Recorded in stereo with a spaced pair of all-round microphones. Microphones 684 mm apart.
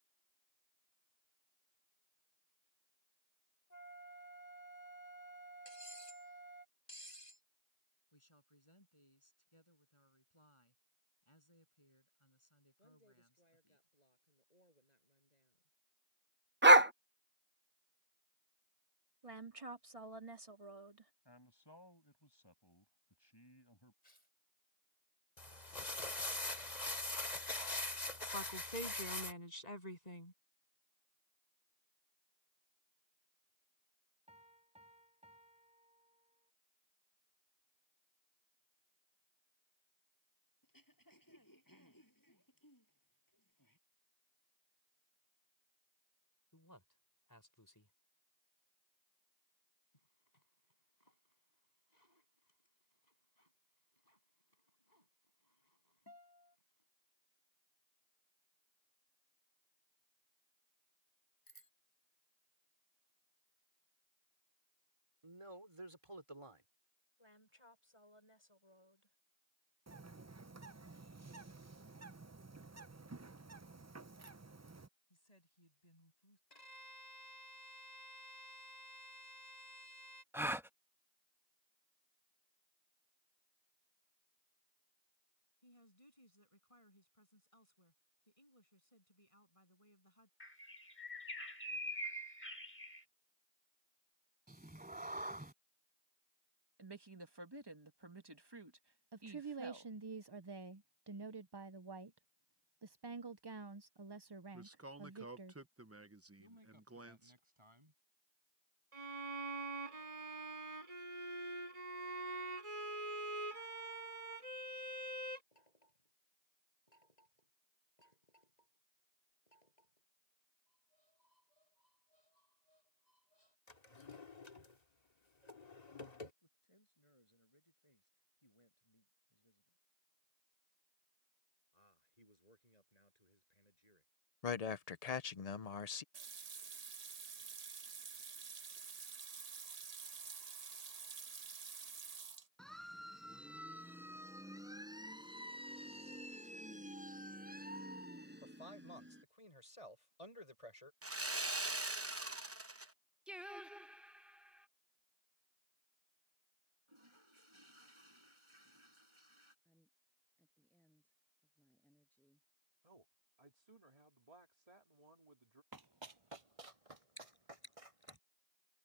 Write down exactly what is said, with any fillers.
We shall present these, together with our reply, as they appeared on the Sunday One programs. One day this dryer got blocked and the ore would not run down. Lamb chops a la Nestle Road. And so it was settled that she and her Uncle Phaedra managed everything. What? Asked Lucy. No, there's a pull at the line. Lamb chops a la Nestle Road. He said he had been with Lucy. He has duties that require his presence elsewhere. The English are said to be out by the way of the Hud. And making the forbidden the permitted fruit. Of Eve tribulation fell. These are they, denoted by the white. The spangled gowns, a lesser rank. Raskolnikov took the magazine and glanced. Next time. And a rigid face, he went to meet his visitor. Ah, he was working up now to his panegyric. Right after catching them, our se- For five months, the Queen herself, under the pressure... At the end of my energy. Oh, I'd sooner have the black satin one with the dr-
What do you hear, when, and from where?
3.7 s a flute: 30° left (ahead or behind)
5.7 s cutlery clinking: 50° left (ahead or behind)
8.1 s a woman speaking: 45° left (ahead or behind)
12.8 s a woman speaking: 85° left
16.6 s a dog barking: 20° right (ahead or behind)
19.2 s a woman speaking: 55° right (ahead or behind)
21.2 s a man speaking: 40° left (ahead or behind)
24.0 s tearing paper: 75° left (ahead or behind)
25.4 s crumpling: 80° left
28.3 s a woman speaking: 80° left
34.3 s a piano: 10° right (ahead or behind)
40.6 s throat clearing: 30° left (ahead or behind)
46.5 s a man speaking: 30° left (ahead or behind)
49.9 s a zipper: 85° left
56.1 s a guitar: 35° left (ahead or behind)
61.5 s a bicycle bell: 50° left (ahead or behind)
65.2 s a man speaking: 50° right (ahead or behind)
67.2 s a woman speaking: 45° left (ahead or behind)
69.9 s a bird: 25° right (ahead or behind)
75.1 s a woman speaking: 75° left (ahead or behind)
76.5 s a violin: 85° left
80.3 s a gasp: 5° right (ahead or behind)
85.6 s a woman speaking: 55° left (ahead or behind)
90.4 s a bird: 20° left (ahead or behind)
94.5 s a cat meowing: 15° right (ahead or behind)
96.8 s a woman speaking: 35° right (ahead or behind)
99.1 s a woman speaking: 40° right (ahead or behind)
104.5 s a man speaking: 20° right (ahead or behind)
106.4 s a man speaking: 45° right (ahead or behind)
108.9 s a violin: 60° right (ahead or behind)
115.5 s knocking: 90° left
120.7 s a squeak: 85° left
123.7 s a drawer: 75° left (ahead or behind)
126.4 s a man speaking: 50° left (ahead or behind)
131.7 s a man speaking: 75° left (ahead or behind)
134.4 s a man speaking: 65° left (ahead or behind)
136.1 s a running tap: 65° right (ahead or behind)
142.6 s a siren: centre (ahead or behind); by 149.2 s 15° right (ahead or behind)
148.4 s a man speaking: 55° left (ahead or behind)
151.0 s sawing: 20° right (ahead or behind)
153.3 s singing: centre (ahead or behind)
156.9 s a toilet flushing: 45° right (ahead or behind)
159.7 s a woman speaking: centre (ahead or behind)
162.8 s a man speaking: 65° right (ahead or behind)
165.7 s running footsteps: 30° right (ahead or behind); by 168.2 s 50° right (ahead or behind)
167.2 s chewing: 30° left (ahead or behind)